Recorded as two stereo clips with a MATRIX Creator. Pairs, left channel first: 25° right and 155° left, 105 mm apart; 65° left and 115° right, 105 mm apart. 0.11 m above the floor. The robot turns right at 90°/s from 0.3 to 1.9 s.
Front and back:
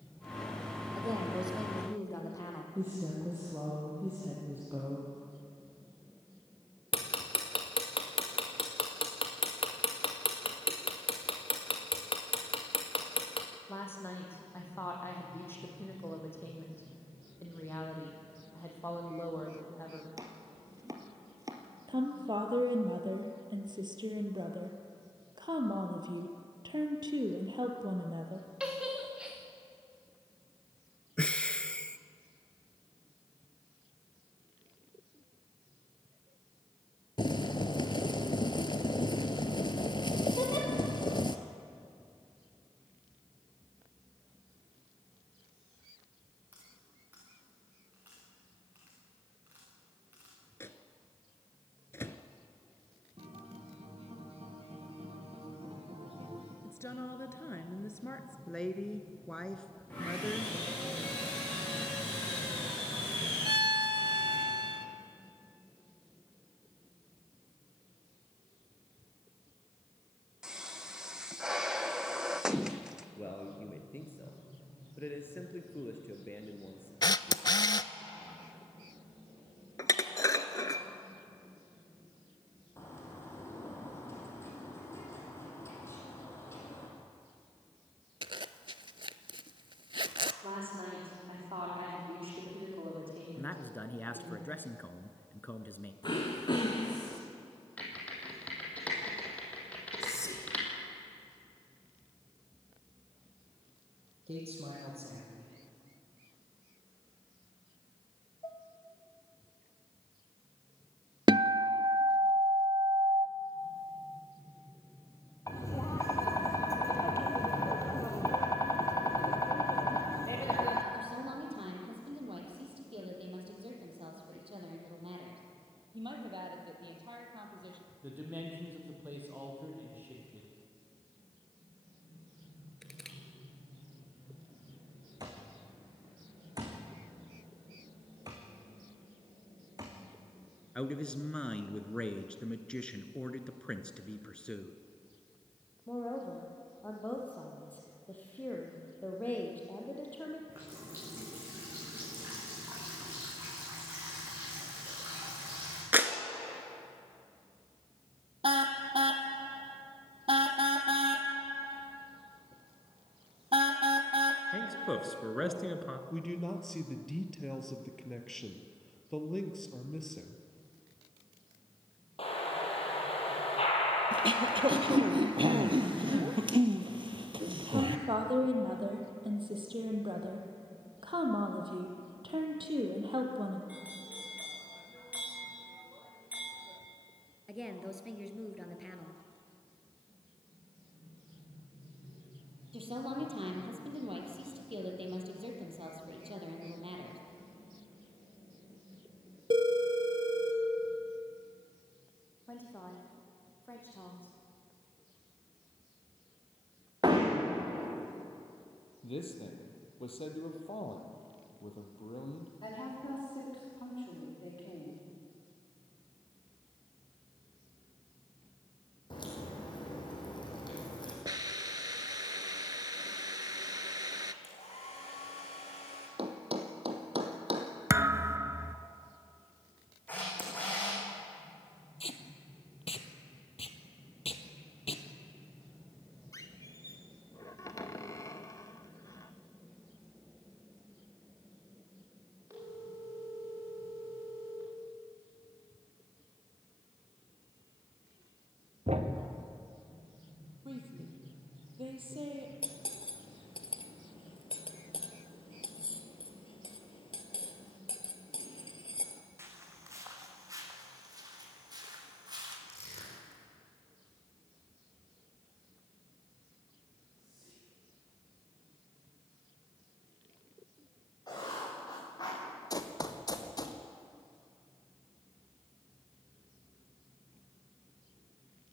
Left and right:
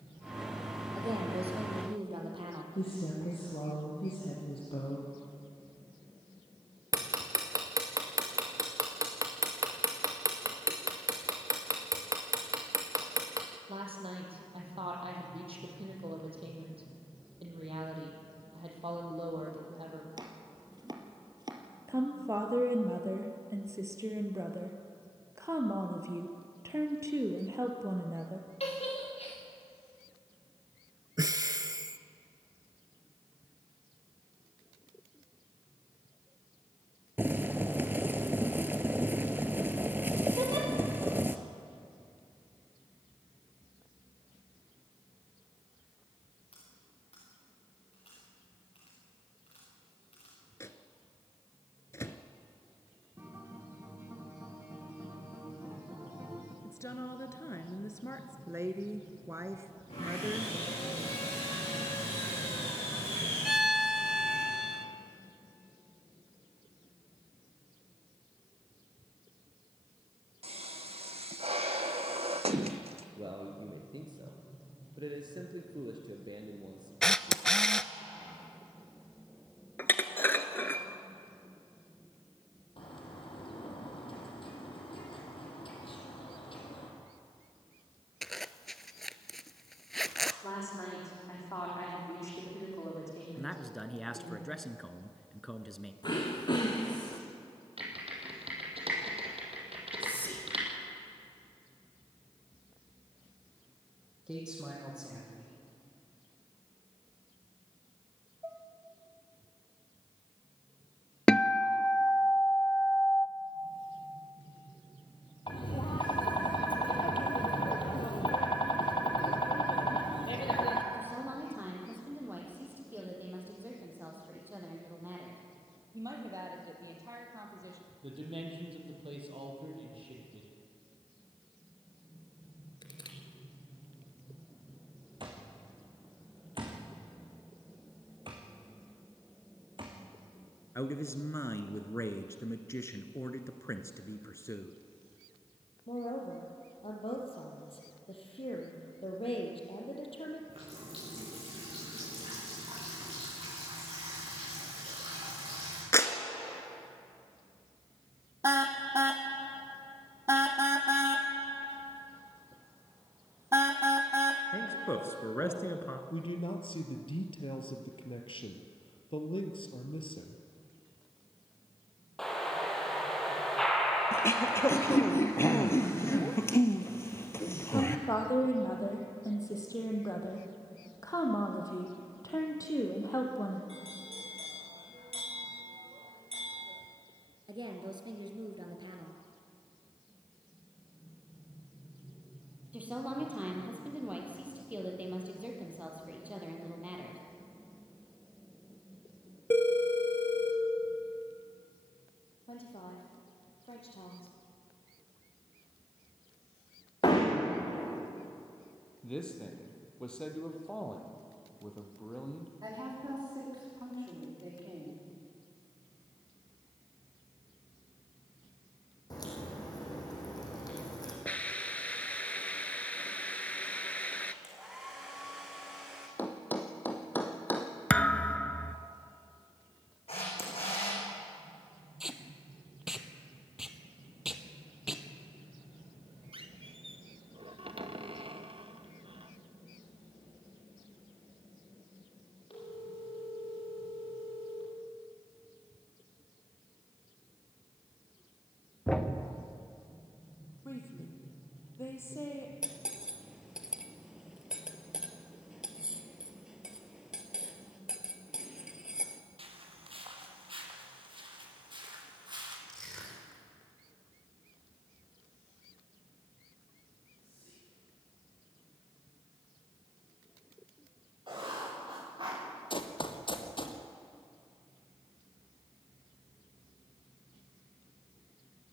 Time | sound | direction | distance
0.9 | a woman speaking | 165° right | 4 m
2.8 | a woman speaking | 85° left | 4 m
6.9 | ticking | 55° right | 2 m
13.7 | a woman speaking | 90° right | 4.5 m
20.2 | chopping | 150° right | 1.8 m
21.9 | a woman speaking | 170° right | 2 m
28.6 | a giggle | 75° left | 4.5 m
31.2 | breathing | 95° right | 0.7 m
37.2 | boiling | 45° right | 1.0 m
40.4 | a giggle | 70° right | 3 m
46.5 | cutlery clinking | 85° left | 9 m
50.6 | a microwave | 25° left | 1.1 m
53.2 | a guitar | straight behind | 4.5 m
56.6 | a woman speaking | 25° left | 1.6 m
58.5 | a woman speaking | 95° right | 1.2 m
59.9 | sawing | 50° left | 9.5 m
63.5 | a violin | 165° left | 0.7 m
70.4 | a pop | 120° right | 1.2 m
73.2 | a man speaking | 90° right | 1.9 m
77.0 | a camera shutter | 15° right | 0.6 m
79.8 | dishes clattering | 10° left | 1.0 m
82.8 | a bird | 40° left | 3.5 m
88.2 | a zipper | 155° left | 0.6 m
90.4 | a woman speaking | 130° left | 6.5 m
93.4 | a man speaking | 15° right | 1.2 m
96.0 | throat clearing | 20° left | 3 m
97.8 | typing on a keyboard | 100° right | 4 m
100.0 | whispering | 10° left | 1.9 m
104.3 | a man speaking | 165° left | 5.5 m
108.4 | dishes clattering | 55° right | 1.5 m
111.3 | a guitar | 145° left | 0.6 m
115.5 | tapping | 35° left | 2 m
120.9 | a woman speaking | 175° left | 5 m
125.9 | a woman speaking | 165° right | 3 m
128.0 | a man speaking | 130° right | 4.5 m
132.8 | crushing | 60° left | 2.5 m
135.2 | an alarm clock | 150° right | 3.5 m
140.8 | a man speaking | 50° left | 1.4 m
145.9 | a woman speaking | 50° left | 4 m
150.5 | a running tap | 140° right | 8 m
155.9 | a clap | 100° left | 1.5 m
158.4 | a car horn | 175° right | 2 m
164.5 | a man speaking | 65° left | 1.5 m
166.1 | a man speaking | 60° left | 1.9 m
172.2 | an explosion | 20° right | 4 m
174.1 | throat clearing | 130° left | 1.4 m
177.7 | a woman speaking | 125° left | 3.5 m
183.7 | a bell | 125° right | 3.5 m
187.5 | a woman speaking | 115° right | 2 m
192.7 | a woman speaking | 175° left | 4 m
199.5 | a phone ringing | 135° left | 2.0 m
202.5 | a woman speaking | 45° left | 5 m
207.0 | hammering | 105° left | 5.5 m
209.0 | a man speaking | 15° right | 3 m
212.6 | a woman speaking | 65° right | 8.5 m
219.1 | a crack | 20° left | 5 m
221.2 | a hiss | 135° left | 1.1 m
224.4 | a hair dryer | 30° right | 4 m
226.2 | a thud | 140° left | 1.9 m
227.9 | a thud | 130° left | 0.6 m
230.1 | a camera shutter | 50° left | 6.5 m
232.0 | tape being pulled | 30° right | 1.4 m
236.3 | a squeak | 85° right | 1.4 m
242.5 | a phone ringing | 95° left | 9.5 m
248.9 | a thud | 150° left | 2.5 m
250.7 | a woman speaking | 130° left | 3 m
252.6 | cutlery clinking | 30° right | 1.6 m
259.4 | footsteps | 135° right | 3.5 m
262.7 | crushing | 15° right | 8 m
267.2 | whispering | 70° left | 6 m
271.3 | writing | 75° right | 6.5 m
272.7 | running footsteps | 30° left | 1.9 m